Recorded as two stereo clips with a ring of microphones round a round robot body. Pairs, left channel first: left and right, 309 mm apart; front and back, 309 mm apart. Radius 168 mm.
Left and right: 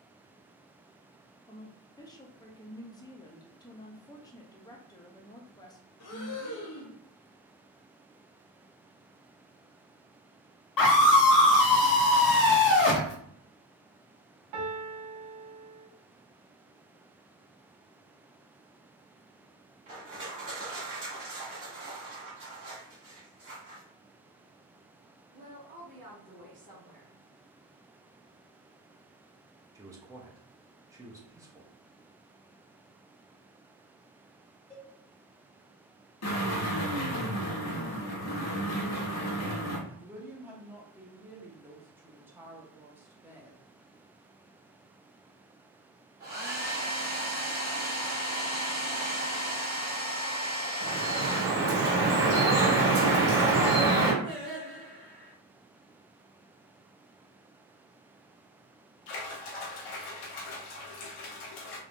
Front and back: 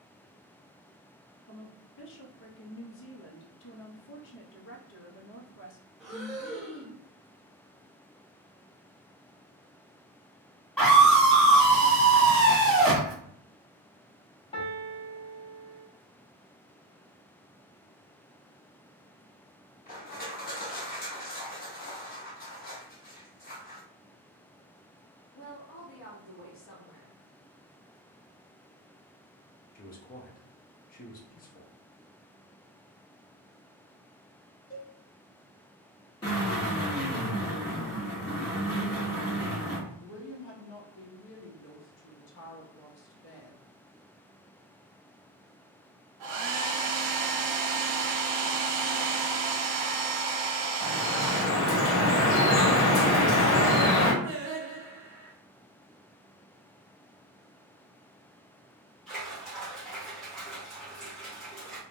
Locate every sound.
1.5 s a woman speaking: 20° left, 0.5 m
6.0 s breathing: 90° left, 0.7 m
10.8 s a scream: 90° left, 1.7 m
14.5 s a piano: 70° right, 0.9 m
19.9 s crushing: 55° right, 1.4 m
25.3 s a woman speaking: 35° right, 1.2 m
29.8 s a man speaking: 20° right, 0.6 m
34.7 s a cowbell: 30° left, 0.9 m
36.2 s a drill: 75° left, 1.4 m
39.9 s a woman speaking: 10° right, 0.8 m
46.2 s a hair dryer: 155° right, 0.7 m
50.8 s dripping: 30° right, 1.4 m
54.2 s singing: 155° right, 0.9 m
59.1 s a splash: 90° left, 0.7 m